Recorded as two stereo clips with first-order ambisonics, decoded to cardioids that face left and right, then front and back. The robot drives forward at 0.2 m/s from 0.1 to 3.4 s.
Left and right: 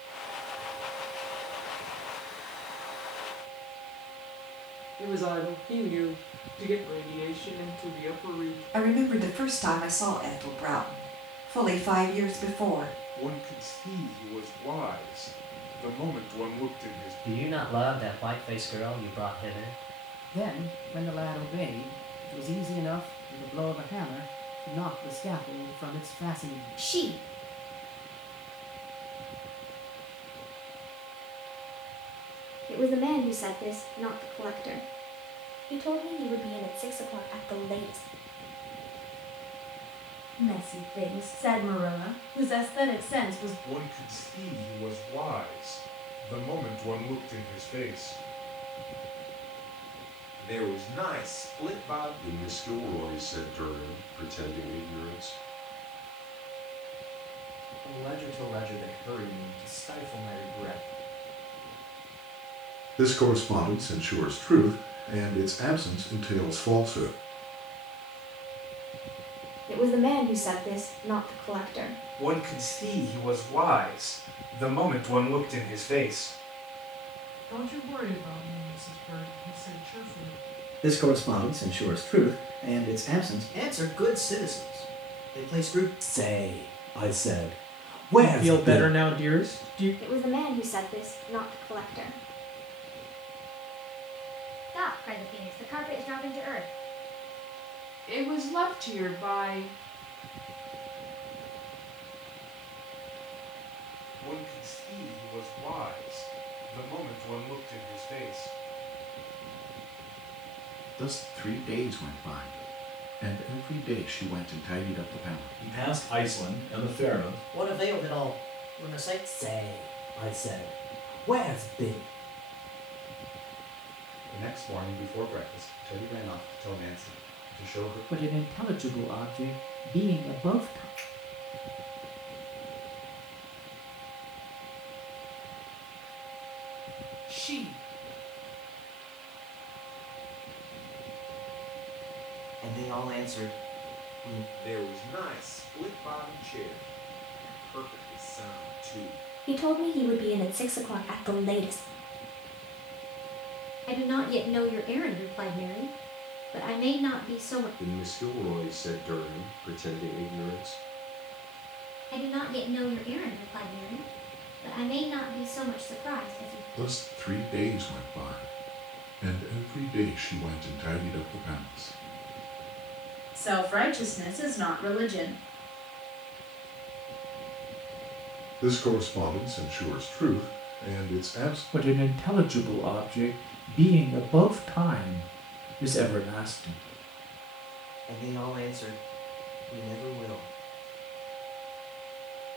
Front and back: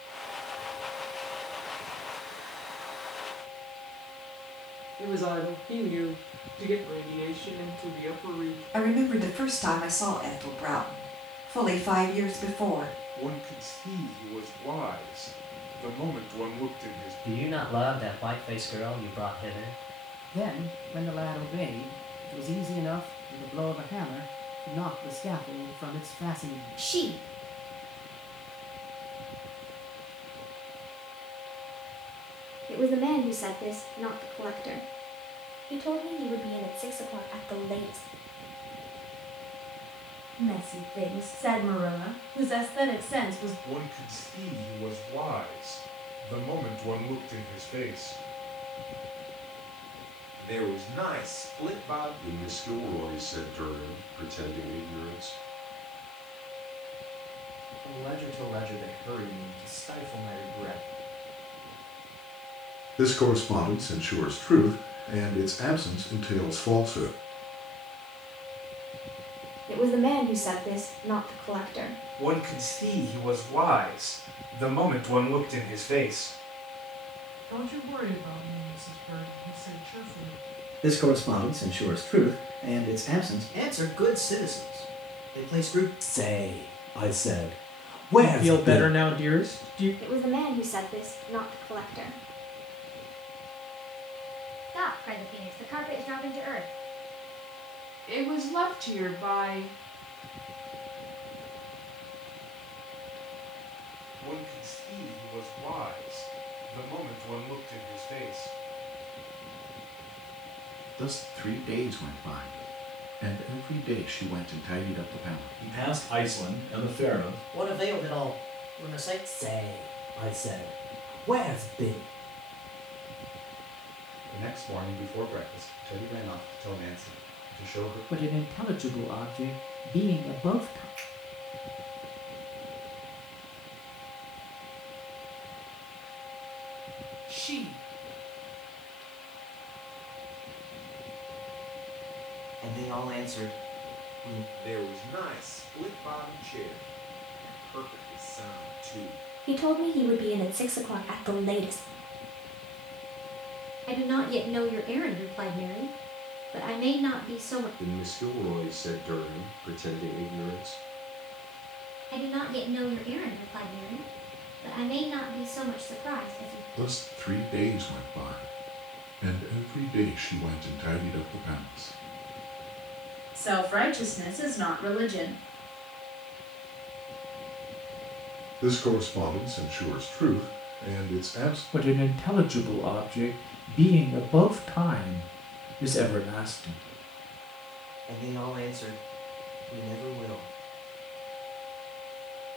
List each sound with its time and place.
5.0 s a woman speaking: 145° right, 1.0 m
6.8 s a woman speaking: 170° left, 1.8 m
8.7 s a woman speaking: 75° right, 0.9 m
13.2 s a man speaking: 125° left, 0.7 m
17.2 s a man speaking: 105° right, 1.1 m
20.3 s a man speaking: 55° left, 0.7 m
26.8 s a woman speaking: 170° right, 2.5 m
32.7 s a woman speaking: 135° right, 0.6 m
35.7 s a woman speaking: 105° right, 0.9 m
40.4 s a woman speaking: 115° left, 1.3 m
43.6 s a man speaking: 160° left, 1.7 m
50.4 s a man speaking: 170° left, 2 m
52.2 s a man speaking: 170° left, 2.5 m
57.8 s a man speaking: 155° left, 2 m
63.0 s a man speaking: 45° right, 0.9 m
69.7 s a woman speaking: 160° right, 1.5 m
72.2 s a man speaking: 160° right, 2 m
77.5 s a woman speaking: 175° right, 2.5 m
80.8 s a man speaking: 140° right, 0.6 m
83.5 s a man speaking: 175° right, 2.0 m
86.0 s a man speaking: 30° right, 0.6 m
88.2 s a woman speaking: 5° right, 0.6 m
90.0 s a woman speaking: 175° left, 1.8 m
94.7 s a woman speaking: 160° left, 1.0 m
98.1 s a woman speaking: 170° right, 0.8 m
104.2 s a man speaking: 160° right, 2.5 m
111.0 s a man speaking: 165° left, 1.2 m
115.6 s a man speaking: 170° right, 2 m
117.5 s a man speaking: 95° left, 1.1 m
119.2 s a man speaking: 170° left, 1.8 m
124.3 s a man speaking: 155° right, 1.7 m
128.1 s a man speaking: 25° right, 0.6 m
130.9 s a finger snap: 170° right, 1.7 m
137.3 s a woman speaking: 155° right, 2.5 m
142.6 s a man speaking: 145° right, 1.4 m
144.5 s a man speaking: 165° left, 2.0 m
149.5 s a woman speaking: 165° left, 1.1 m
153.9 s a woman speaking: 120° left, 0.6 m
157.8 s a man speaking: 165° left, 1.1 m
162.1 s a woman speaking: 165° left, 1.3 m
166.8 s a man speaking: 170° right, 1.8 m
173.3 s a woman speaking: 155° right, 2.5 m
178.6 s a man speaking: 145° right, 2.0 m
181.7 s a man speaking: 30° right, 0.6 m
188.1 s a man speaking: 165° left, 1.6 m